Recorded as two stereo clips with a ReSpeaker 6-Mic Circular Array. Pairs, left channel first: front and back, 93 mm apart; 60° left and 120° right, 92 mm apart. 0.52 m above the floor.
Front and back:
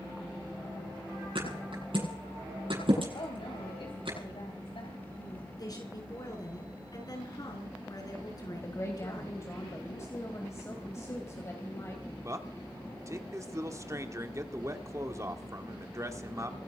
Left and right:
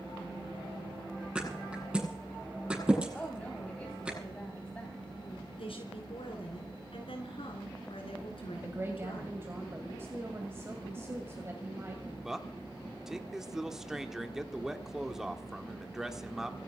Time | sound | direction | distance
1.4 | a thud | 160° left | 9 m
3.1 | a woman speaking | 15° right | 3.5 m
5.6 | a woman speaking | 45° left | 5.5 m
8.5 | a woman speaking | 55° right | 2 m
12.2 | a man speaking | 160° left | 1.5 m